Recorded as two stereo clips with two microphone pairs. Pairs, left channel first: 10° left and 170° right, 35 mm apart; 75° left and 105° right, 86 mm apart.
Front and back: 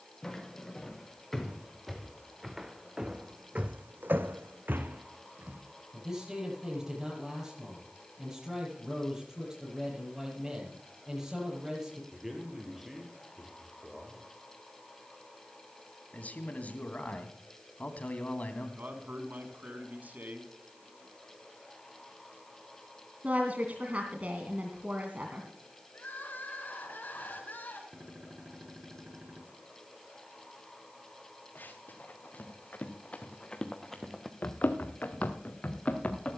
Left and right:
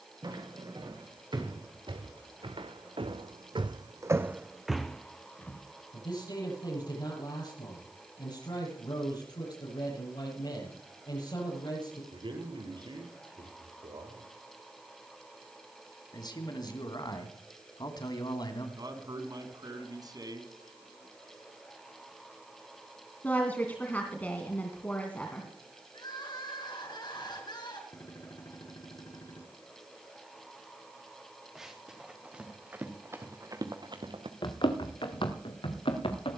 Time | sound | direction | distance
0.2 | footsteps | 75° right | 4 m
5.9 | a man speaking | 105° left | 8.5 m
12.1 | a man speaking | 90° right | 6 m
16.1 | a man speaking | 45° left | 3 m
18.8 | a man speaking | 145° right | 3 m
23.2 | a woman speaking | 145° left | 2.5 m
25.9 | crying | 40° left | 4.5 m
27.9 | a gunshot | 120° left | 5 m
31.6 | running footsteps | 20° right | 3.5 m
34.4 | running footsteps | 45° left | 2 m